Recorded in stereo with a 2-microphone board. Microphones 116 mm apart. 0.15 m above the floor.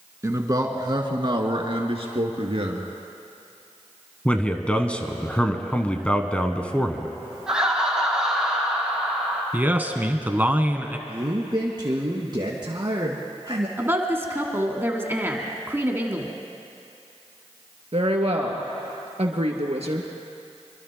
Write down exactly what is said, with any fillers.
In about half an hour, Andy spoke again. When he had done so, the hermit humbly bowed down before him. Yes, me, the lion. You've been too dead tired. Above this couple, there was Anne, Queen of England. Very well, agreed the wizard.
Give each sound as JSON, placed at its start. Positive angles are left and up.
{"t": 0.2, "sound": "a man speaking", "side_deg": -30, "distance_m": 1.7}
{"t": 4.2, "sound": "a man speaking", "side_deg": 10, "distance_m": 1.0}
{"t": 7.5, "sound": "laughter", "side_deg": -5, "distance_m": 5.0}
{"t": 9.5, "sound": "a man speaking", "side_deg": -15, "distance_m": 1.1}
{"t": 11.1, "sound": "a man speaking", "side_deg": -40, "distance_m": 1.7}
{"t": 13.8, "sound": "a woman speaking", "side_deg": -20, "distance_m": 1.8}
{"t": 17.9, "sound": "a woman speaking", "side_deg": -65, "distance_m": 2.5}